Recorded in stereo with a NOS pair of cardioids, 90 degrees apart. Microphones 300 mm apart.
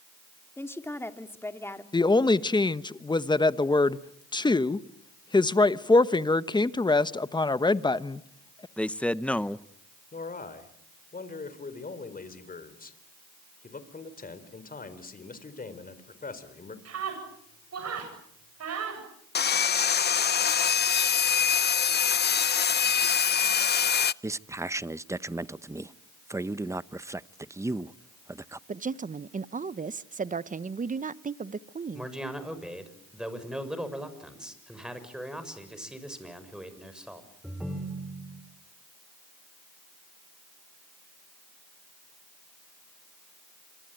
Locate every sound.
0.6 s a woman speaking: 10° left, 2.5 m
1.9 s a woman speaking: 15° left, 1.1 m
8.8 s a man speaking: 5° left, 1.0 m
10.1 s a man speaking: 30° left, 4 m
16.9 s a scream: 55° right, 7.5 m
19.4 s sawing: 35° left, 0.7 m
24.2 s a man speaking: 10° right, 0.8 m
28.7 s a woman speaking: 25° right, 1.0 m
31.9 s a man speaking: 5° right, 6.5 m
37.4 s a ringtone: straight ahead, 2.5 m